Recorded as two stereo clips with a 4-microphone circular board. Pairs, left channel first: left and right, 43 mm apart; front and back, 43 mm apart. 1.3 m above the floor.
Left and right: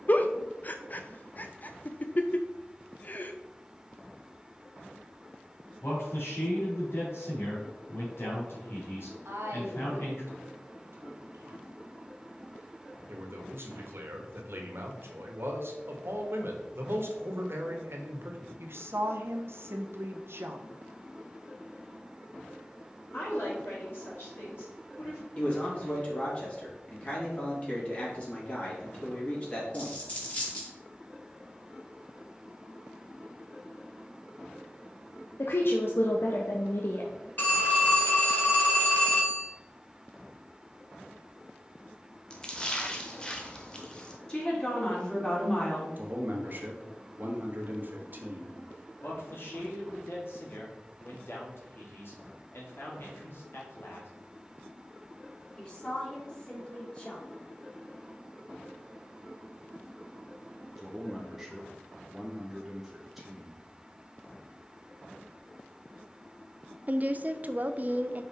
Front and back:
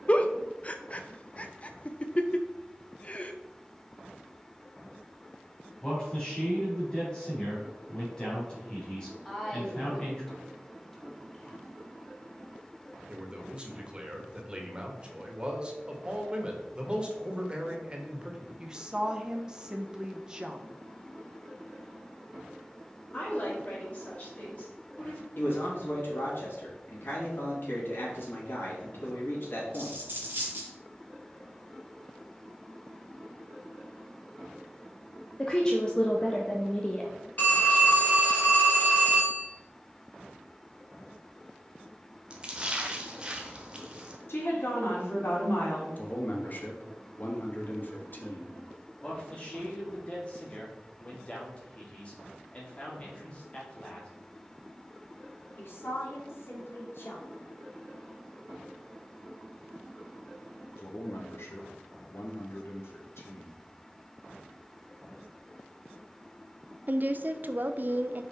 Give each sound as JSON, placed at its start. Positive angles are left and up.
{"t": 0.1, "sound": "a giggle", "azimuth_deg": 50, "distance_m": 0.6}
{"t": 5.8, "sound": "a man speaking", "azimuth_deg": 65, "distance_m": 3.5}
{"t": 9.2, "sound": "a woman speaking", "azimuth_deg": -75, "distance_m": 2.0}
{"t": 13.1, "sound": "a man speaking", "azimuth_deg": -115, "distance_m": 1.5}
{"t": 18.6, "sound": "a woman speaking", "azimuth_deg": -110, "distance_m": 1.0}
{"t": 23.1, "sound": "a woman speaking", "azimuth_deg": 55, "distance_m": 2.5}
{"t": 25.4, "sound": "a man speaking", "azimuth_deg": 30, "distance_m": 3.0}
{"t": 29.7, "sound": "a dropped coin", "azimuth_deg": 140, "distance_m": 3.0}
{"t": 35.4, "sound": "a woman speaking", "azimuth_deg": 70, "distance_m": 0.8}
{"t": 37.4, "sound": "a phone ringing", "azimuth_deg": 45, "distance_m": 2.5}
{"t": 42.3, "sound": "a splash", "azimuth_deg": 135, "distance_m": 1.1}
{"t": 44.3, "sound": "a woman speaking", "azimuth_deg": 25, "distance_m": 3.0}
{"t": 46.0, "sound": "a man speaking", "azimuth_deg": -45, "distance_m": 1.5}
{"t": 49.0, "sound": "a man speaking", "azimuth_deg": 60, "distance_m": 2.5}
{"t": 55.6, "sound": "a woman speaking", "azimuth_deg": 25, "distance_m": 3.0}
{"t": 60.8, "sound": "a man speaking", "azimuth_deg": -5, "distance_m": 1.1}
{"t": 66.9, "sound": "a woman speaking", "azimuth_deg": -140, "distance_m": 0.5}